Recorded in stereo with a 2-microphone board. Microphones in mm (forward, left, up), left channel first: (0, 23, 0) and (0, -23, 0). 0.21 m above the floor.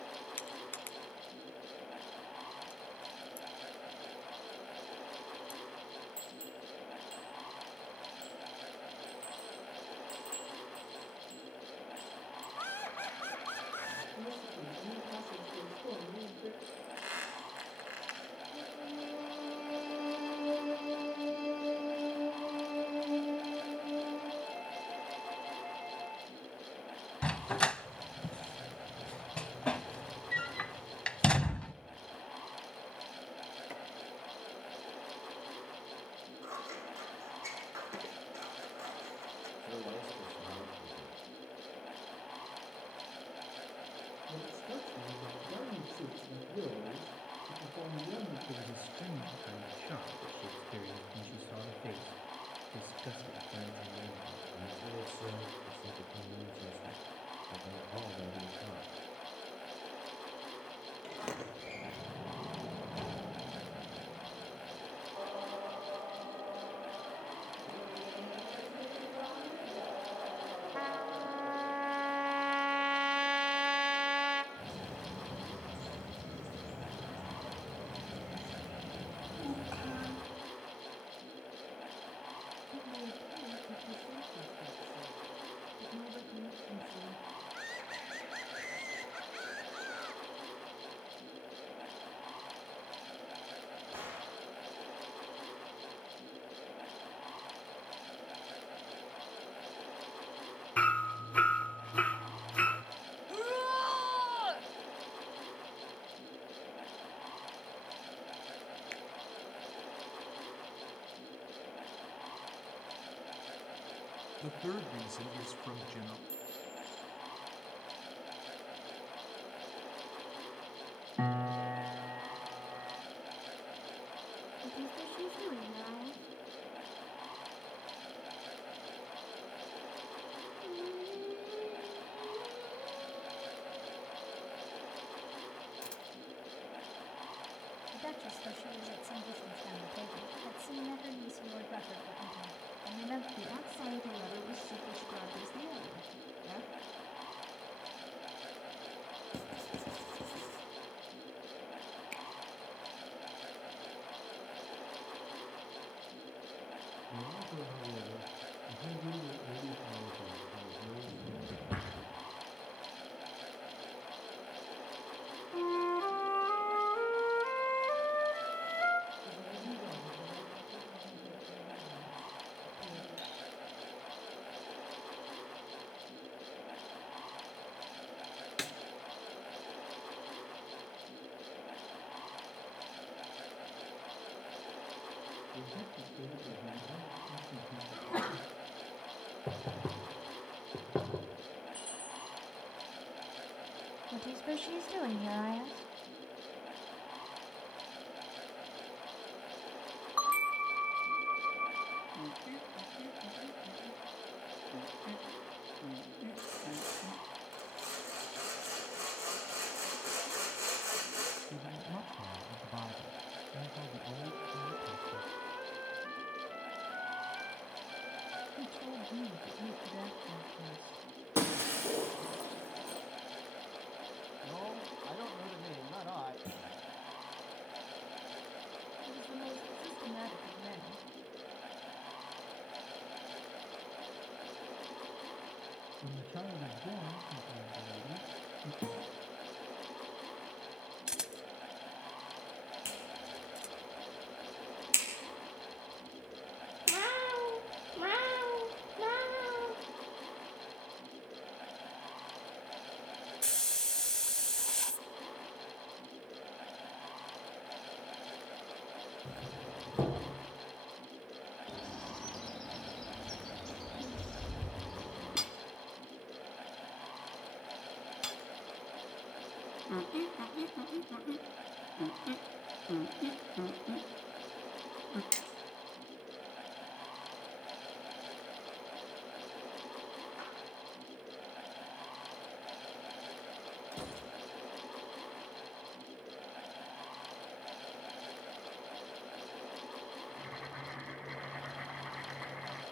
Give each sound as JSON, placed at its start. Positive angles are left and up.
{"t": 0.4, "sound": "crushing", "side_deg": 45, "distance_m": 1.5}
{"t": 6.2, "sound": "a bell", "side_deg": 20, "distance_m": 2.5}
{"t": 12.6, "sound": "laughter", "side_deg": 50, "distance_m": 2.5}
{"t": 14.2, "sound": "a woman speaking", "side_deg": -80, "distance_m": 9.5}
{"t": 16.6, "sound": "a squeak", "side_deg": -50, "distance_m": 5.0}
{"t": 18.5, "sound": "a violin", "side_deg": -15, "distance_m": 8.0}
{"t": 24.4, "sound": "a doorbell", "side_deg": -15, "distance_m": 9.5}
{"t": 27.2, "sound": "a dog barking", "side_deg": 20, "distance_m": 0.5}
{"t": 33.7, "sound": "chopping", "side_deg": -50, "distance_m": 5.0}
{"t": 36.4, "sound": "scissors", "side_deg": -80, "distance_m": 2.5}
{"t": 39.6, "sound": "a man speaking", "side_deg": -75, "distance_m": 6.0}
{"t": 44.3, "sound": "a man speaking", "side_deg": -80, "distance_m": 6.0}
{"t": 48.5, "sound": "a man speaking", "side_deg": -35, "distance_m": 3.5}
{"t": 54.5, "sound": "a man speaking", "side_deg": -45, "distance_m": 6.5}
{"t": 61.0, "sound": "a sliding door", "side_deg": -15, "distance_m": 6.5}
{"t": 65.2, "sound": "singing", "side_deg": -75, "distance_m": 3.5}
{"t": 70.8, "sound": "a trumpet", "side_deg": -20, "distance_m": 1.2}
{"t": 74.5, "sound": "a bird", "side_deg": -75, "distance_m": 7.5}
{"t": 79.1, "sound": "a child speaking", "side_deg": -50, "distance_m": 8.5}
{"t": 82.7, "sound": "a woman speaking", "side_deg": -60, "distance_m": 2.5}
{"t": 87.5, "sound": "laughter", "side_deg": -15, "distance_m": 3.0}
{"t": 93.9, "sound": "a gunshot", "side_deg": -50, "distance_m": 6.0}
{"t": 100.8, "sound": "hammering", "side_deg": 30, "distance_m": 0.8}
{"t": 103.3, "sound": "a shout", "side_deg": -15, "distance_m": 1.0}
{"t": 108.9, "sound": "a finger snap", "side_deg": 25, "distance_m": 0.9}
{"t": 114.4, "sound": "a man speaking", "side_deg": 5, "distance_m": 1.7}
{"t": 116.3, "sound": "a chime", "side_deg": -65, "distance_m": 4.0}
{"t": 121.2, "sound": "a piano", "side_deg": -40, "distance_m": 1.3}
{"t": 124.6, "sound": "a woman speaking", "side_deg": 35, "distance_m": 2.0}
{"t": 130.6, "sound": "singing", "side_deg": -25, "distance_m": 2.5}
{"t": 135.8, "sound": "a camera shutter", "side_deg": 20, "distance_m": 1.1}
{"t": 137.9, "sound": "a woman speaking", "side_deg": 5, "distance_m": 2.0}
{"t": 143.3, "sound": "a woman speaking", "side_deg": -30, "distance_m": 2.5}
{"t": 149.3, "sound": "writing", "side_deg": -70, "distance_m": 3.5}
{"t": 152.1, "sound": "a finger snap", "side_deg": 15, "distance_m": 3.0}
{"t": 157.1, "sound": "a man speaking", "side_deg": -55, "distance_m": 3.0}
{"t": 161.1, "sound": "a drawer", "side_deg": -40, "distance_m": 4.5}
{"t": 165.5, "sound": "a flute", "side_deg": 45, "distance_m": 1.8}
{"t": 169.2, "sound": "a woman speaking", "side_deg": -30, "distance_m": 8.5}
{"t": 173.2, "sound": "cutlery clinking", "side_deg": -70, "distance_m": 8.5}
{"t": 178.6, "sound": "a snare drum", "side_deg": 0, "distance_m": 1.3}
{"t": 185.5, "sound": "a man speaking", "side_deg": 5, "distance_m": 4.0}
{"t": 187.9, "sound": "a sneeze", "side_deg": 30, "distance_m": 1.9}
{"t": 189.5, "sound": "knocking", "side_deg": -5, "distance_m": 3.0}
{"t": 191.7, "sound": "a bell", "side_deg": -40, "distance_m": 0.7}
{"t": 194.1, "sound": "a woman speaking", "side_deg": -20, "distance_m": 1.2}
{"t": 200.2, "sound": "a bell", "side_deg": -30, "distance_m": 1.7}
{"t": 202.2, "sound": "a squeak", "side_deg": 50, "distance_m": 1.3}
{"t": 206.4, "sound": "sawing", "side_deg": -75, "distance_m": 6.5}
{"t": 211.5, "sound": "a man speaking", "side_deg": -10, "distance_m": 1.2}
{"t": 214.2, "sound": "a flute", "side_deg": -30, "distance_m": 1.2}
{"t": 218.6, "sound": "a woman speaking", "side_deg": -30, "distance_m": 1.3}
{"t": 221.3, "sound": "breaking glass", "side_deg": -55, "distance_m": 4.5}
{"t": 224.4, "sound": "a man speaking", "side_deg": -15, "distance_m": 1.1}
{"t": 226.4, "sound": "a clunk", "side_deg": -40, "distance_m": 5.0}
{"t": 229.1, "sound": "a woman speaking", "side_deg": -30, "distance_m": 1.7}
{"t": 236.0, "sound": "a man speaking", "side_deg": -30, "distance_m": 1.2}
{"t": 238.8, "sound": "a guitar", "side_deg": -25, "distance_m": 3.5}
{"t": 241.1, "sound": "a camera shutter", "side_deg": -15, "distance_m": 0.7}
{"t": 242.8, "sound": "a clap", "side_deg": -65, "distance_m": 4.0}
{"t": 246.9, "sound": "a cat meowing", "side_deg": -50, "distance_m": 1.9}
{"t": 253.4, "sound": "a hiss", "side_deg": 15, "distance_m": 0.6}
{"t": 259.2, "sound": "a doorbell", "side_deg": -70, "distance_m": 7.5}
{"t": 261.7, "sound": "a bird", "side_deg": 5, "distance_m": 4.0}
{"t": 265.4, "sound": "hammering", "side_deg": -10, "distance_m": 1.1}
{"t": 269.9, "sound": "a squeak", "side_deg": 40, "distance_m": 1.1}
{"t": 275.3, "sound": "hammering", "side_deg": 20, "distance_m": 1.0}
{"t": 280.4, "sound": "a clap", "side_deg": -60, "distance_m": 9.0}
{"t": 283.9, "sound": "a gunshot", "side_deg": -55, "distance_m": 3.0}
{"t": 290.3, "sound": "boiling", "side_deg": 0, "distance_m": 9.0}